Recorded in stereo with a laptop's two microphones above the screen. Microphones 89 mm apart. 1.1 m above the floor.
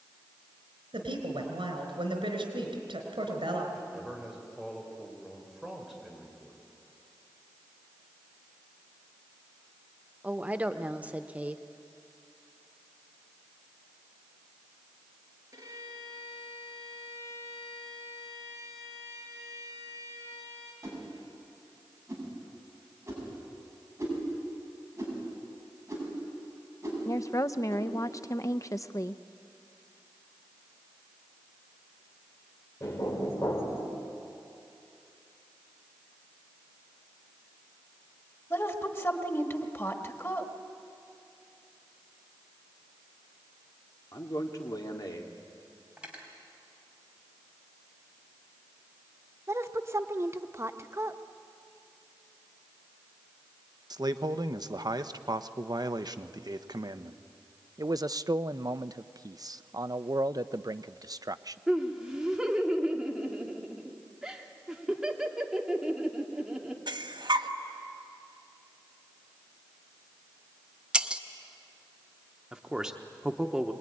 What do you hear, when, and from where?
0.9 s a woman speaking: 80° right, 4.5 m
3.8 s a man speaking: 5° right (ahead or behind), 5.5 m
10.2 s a woman speaking: 15° right (ahead or behind), 0.9 m
15.5 s a violin: 45° right (ahead or behind), 5.5 m
20.8 s a whoosh: 35° right (ahead or behind), 8.5 m
27.1 s a woman speaking: 40° left (ahead or behind), 0.6 m
32.8 s knocking: 35° left (ahead or behind), 4.5 m
38.5 s a woman speaking: 30° left (ahead or behind), 1.4 m
44.1 s a man speaking: 50° left (ahead or behind), 2.5 m
46.0 s cutlery clinking: 15° right (ahead or behind), 4.5 m
49.5 s a woman speaking: 30° right (ahead or behind), 0.8 m
53.9 s a man speaking: 50° right (ahead or behind), 1.0 m
57.8 s a man speaking: 45° right (ahead or behind), 0.6 m
61.7 s laughter: 10° right (ahead or behind), 3 m
66.9 s breathing: 60° right (ahead or behind), 1.1 m
70.9 s breaking glass: 10° right (ahead or behind), 0.6 m
72.5 s a man speaking: 5° right (ahead or behind), 0.9 m